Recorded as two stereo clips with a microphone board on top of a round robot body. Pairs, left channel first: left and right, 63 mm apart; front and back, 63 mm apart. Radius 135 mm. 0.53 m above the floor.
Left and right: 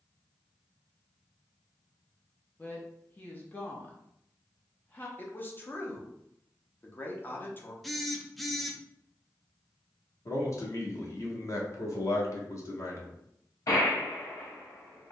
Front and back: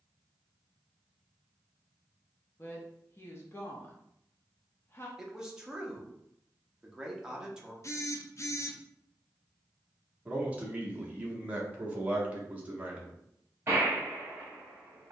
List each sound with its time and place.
2.6 s a woman speaking: 40° left, 1.0 m
5.2 s a man speaking: 110° left, 1.1 m
7.8 s a phone buzzing: straight ahead, 0.7 m
10.2 s a man speaking: 115° left, 1.3 m
13.7 s a gunshot: 125° left, 1.5 m